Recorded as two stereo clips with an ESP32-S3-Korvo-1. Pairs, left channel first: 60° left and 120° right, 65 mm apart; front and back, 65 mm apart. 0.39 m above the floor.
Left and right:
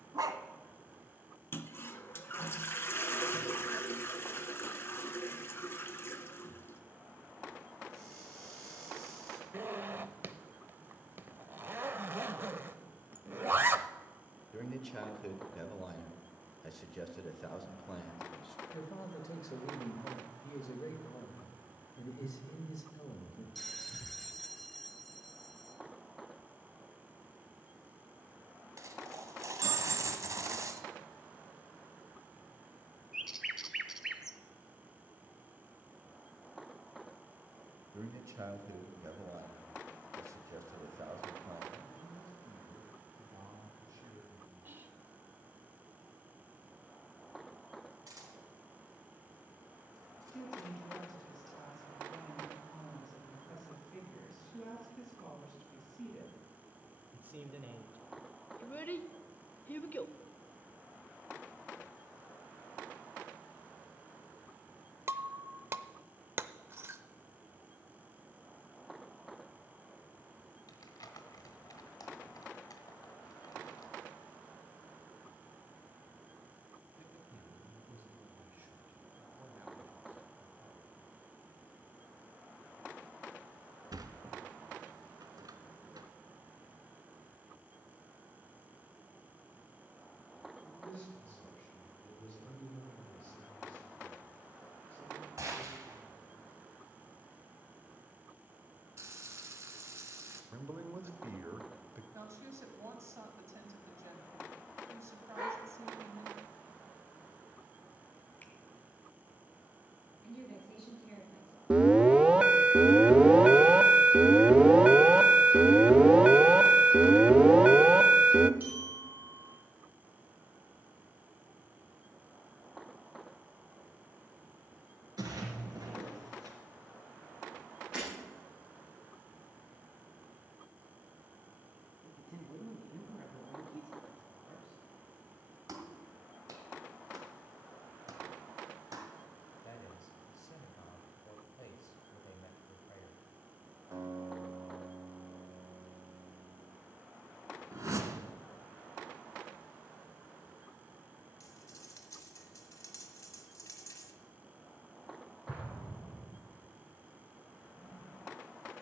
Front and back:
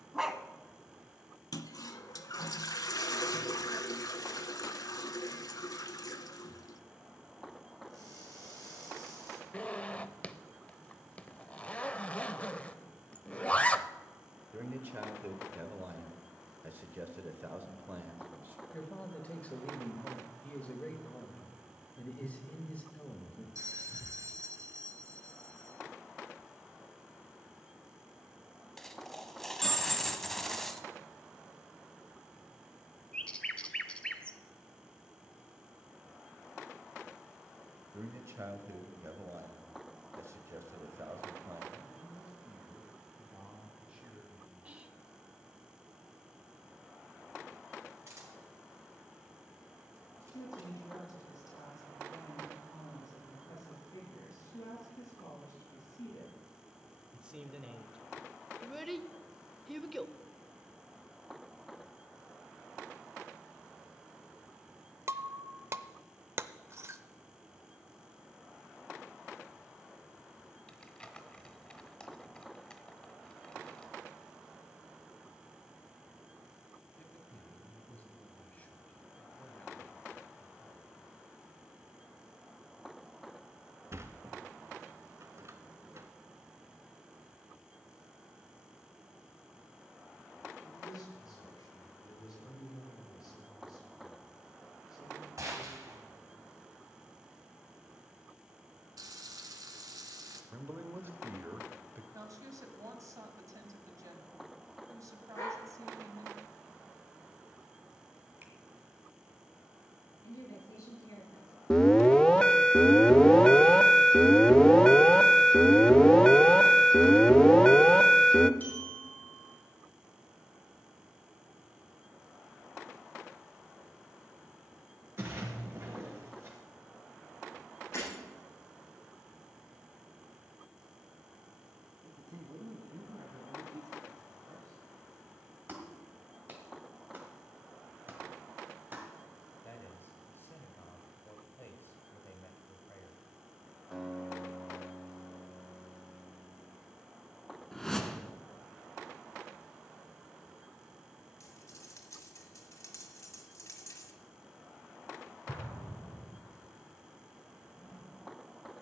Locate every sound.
0.1 s a dog barking: 95° right, 0.9 m
1.5 s a toilet flushing: 10° left, 0.6 m
7.9 s crushing: 15° right, 6.5 m
9.5 s a zipper: 65° right, 0.6 m
14.5 s a man speaking: 145° left, 1.2 m
18.7 s a man speaking: 60° left, 1.3 m
23.6 s a bell: 150° left, 0.9 m
28.8 s a dropped coin: 85° right, 1.1 m
33.1 s a bird: 45° right, 0.9 m
37.9 s a man speaking: 145° right, 1.6 m
41.7 s a man speaking: 110° right, 3 m
44.6 s whispering: 125° right, 1.2 m
48.1 s a camera shutter: 140° right, 4.5 m
50.3 s a woman speaking: 25° right, 7.5 m
57.1 s a man speaking: 120° right, 0.9 m
58.6 s a child speaking: 90° left, 0.7 m
65.1 s breaking glass: 155° right, 0.6 m
70.7 s crumpling: 75° left, 1.6 m
77.0 s a man speaking: 65° right, 2.5 m
83.9 s a sliding door: 135° right, 0.7 m
90.6 s a man speaking: 10° right, 6 m
95.4 s a gunshot: 150° right, 2.5 m
99.0 s frying: 165° right, 1.5 m
100.5 s a man speaking: 145° right, 1.1 m
102.1 s a woman speaking: 160° right, 2 m
105.3 s a dog barking: 40° right, 6.5 m
108.4 s a finger snap: 125° left, 2.5 m
110.2 s a woman speaking: 25° right, 8 m
111.7 s an alarm: 60° right, 0.5 m
118.6 s a bell: 60° right, 5.5 m
125.2 s a splash: 130° right, 4 m
127.9 s breaking glass: 40° right, 6 m
132.0 s a man speaking: 175° left, 2.5 m
135.7 s a clap: 125° right, 2.0 m
139.6 s a man speaking: 45° left, 2.0 m
143.9 s a guitar: 95° right, 1.5 m
147.7 s a whoosh: 80° right, 1.1 m
151.4 s cutlery clinking: 25° left, 1.8 m
155.5 s an explosion: 50° right, 6.5 m
157.6 s a drawer: 45° right, 7 m